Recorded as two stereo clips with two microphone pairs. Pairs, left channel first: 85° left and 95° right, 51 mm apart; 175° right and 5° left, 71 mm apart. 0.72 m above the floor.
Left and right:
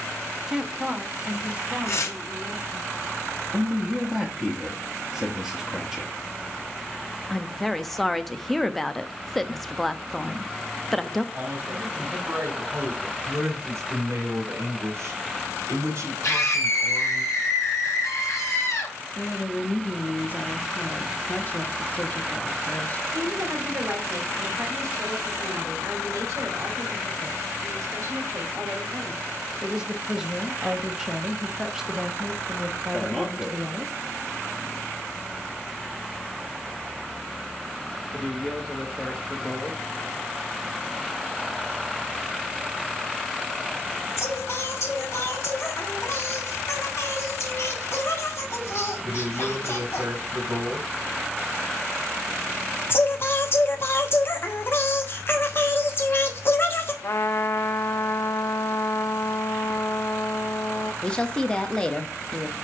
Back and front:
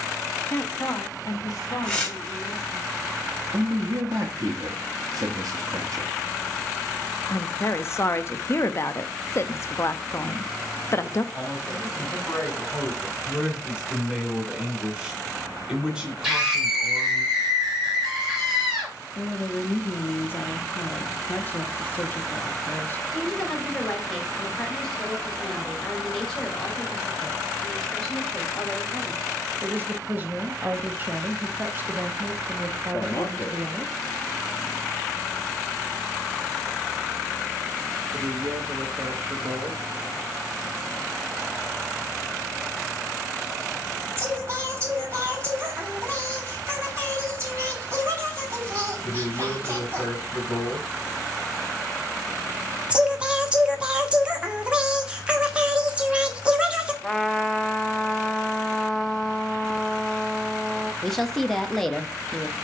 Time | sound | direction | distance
0.5 | a woman speaking | 160° right | 0.8 m
1.9 | tearing paper | 105° left | 2 m
3.5 | a man speaking | 10° right | 1.0 m
7.3 | a woman speaking | 170° left | 0.5 m
11.3 | a man speaking | 140° right | 4 m
13.3 | a man speaking | 75° right | 2 m
16.2 | a scream | 80° left | 3 m
19.1 | a woman speaking | 130° left | 0.9 m
23.1 | a woman speaking | 100° right | 4 m
29.6 | a woman speaking | 25° right | 0.9 m
32.9 | a man speaking | 170° left | 1.3 m
38.1 | a man speaking | 15° left | 1.1 m
44.2 | singing | 55° left | 3 m
49.0 | a man speaking | 140° right | 3.5 m
52.9 | singing | 75° left | 1.0 m
57.0 | a trumpet | 100° left | 0.6 m
61.0 | a woman speaking | 110° left | 0.5 m